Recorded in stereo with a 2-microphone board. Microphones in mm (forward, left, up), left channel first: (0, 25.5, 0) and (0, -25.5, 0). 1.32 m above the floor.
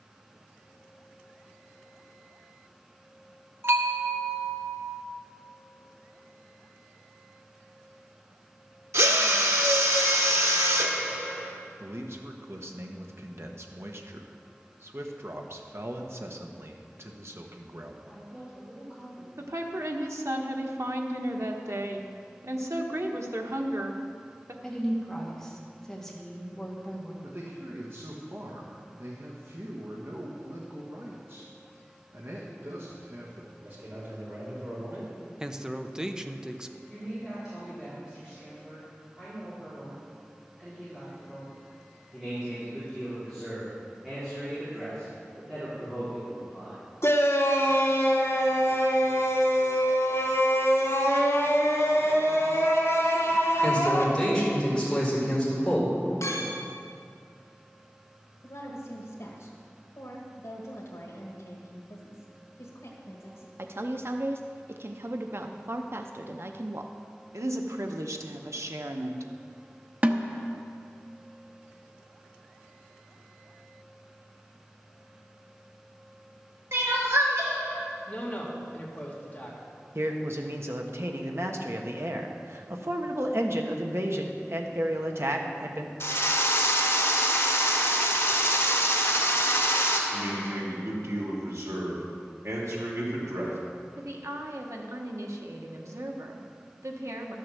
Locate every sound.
3.6 s a bell: 55° right (ahead or behind), 1.3 m
8.9 s a drill: 65° right (ahead or behind), 1.4 m
11.8 s a man speaking: 55° right (ahead or behind), 1.2 m
18.0 s a woman speaking: 25° right (ahead or behind), 5 m
19.4 s a woman speaking: 75° right (ahead or behind), 1.3 m
24.6 s a woman speaking: 5° left (ahead or behind), 2 m
27.2 s a man speaking: 50° right (ahead or behind), 1.4 m
33.6 s a man speaking: 40° right (ahead or behind), 4 m
35.4 s a man speaking: 15° right (ahead or behind), 0.7 m
36.9 s a woman speaking: 15° right (ahead or behind), 4.5 m
42.1 s a man speaking: 5° right (ahead or behind), 4 m
47.0 s a shout: 60° left (ahead or behind), 2.5 m
53.6 s a man speaking: 15° left (ahead or behind), 4 m
56.2 s a clink: 85° left, 2.5 m
58.4 s a woman speaking: 85° left, 1.6 m
63.6 s a woman speaking: 50° right (ahead or behind), 0.5 m
67.3 s a woman speaking: 75° right (ahead or behind), 1.0 m
70.0 s a snare drum: 30° right (ahead or behind), 0.8 m
76.7 s crying: 65° right (ahead or behind), 2.5 m
78.1 s a woman speaking: 30° left (ahead or behind), 2.5 m
80.0 s a man speaking: 55° right (ahead or behind), 1.2 m
86.0 s a drill: 60° left (ahead or behind), 1.7 m
90.1 s a man speaking: 75° right (ahead or behind), 3 m
94.0 s a woman speaking: 75° right (ahead or behind), 1.4 m